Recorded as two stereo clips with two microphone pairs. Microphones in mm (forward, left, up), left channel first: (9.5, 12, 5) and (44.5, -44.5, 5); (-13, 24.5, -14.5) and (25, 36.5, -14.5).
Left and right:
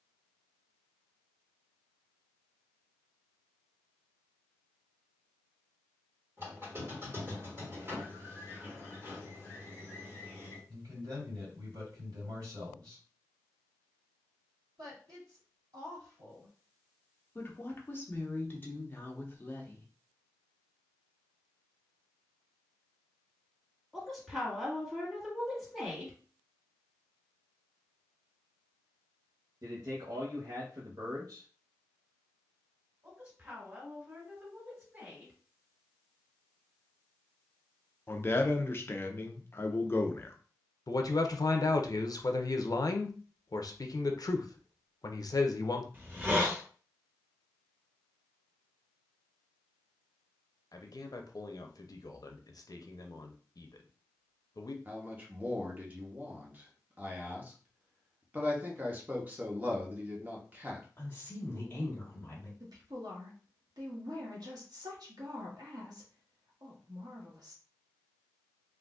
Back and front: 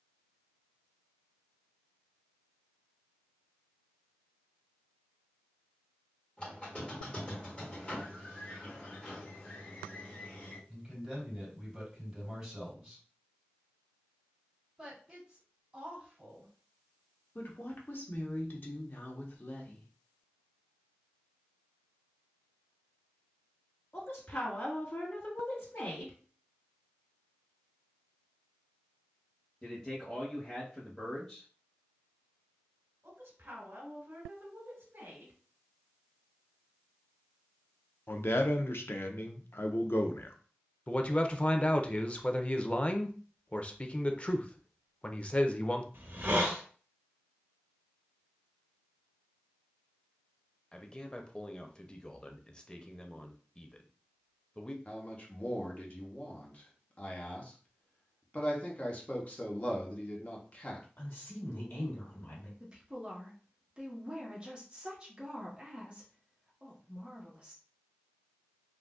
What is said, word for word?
In condemning it, we but condemn ourselves. But it's awful. But what was Mary to do now with Letty? All this power over another woman's maid? Did it take all you had for the birds? All this power over another woman's maid? On that understanding, I will go now. But what you have to find out is whether he is lying or speaking the truth when he says he wants. I began by pulling out fifty gulden and staking them on even. The week. How much more did you want? I asked, but I think I spoke so low that he did not catch. Unseemly anger on my lips. The people are. They wear just such garb as. Oh, marvelous.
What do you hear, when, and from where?
6.4 s a squeak: 105° right, 1.6 m
10.7 s a man speaking: 50° right, 2.5 m
14.8 s a woman speaking: 50° right, 2.5 m
17.4 s a woman speaking: 175° left, 0.8 m
23.9 s a woman speaking: 145° right, 2 m
29.6 s a man speaking: 80° right, 1.0 m
33.0 s a woman speaking: 5° right, 1.9 m
38.1 s a man speaking: 175° left, 0.5 m
40.9 s a man speaking: 140° left, 0.5 m
45.9 s a hiss: straight ahead, 0.9 m
50.7 s a man speaking: 130° left, 0.6 m
54.9 s a man speaking: 115° right, 0.9 m
61.0 s a woman speaking: 175° left, 1.5 m
62.6 s a woman speaking: 45° right, 1.2 m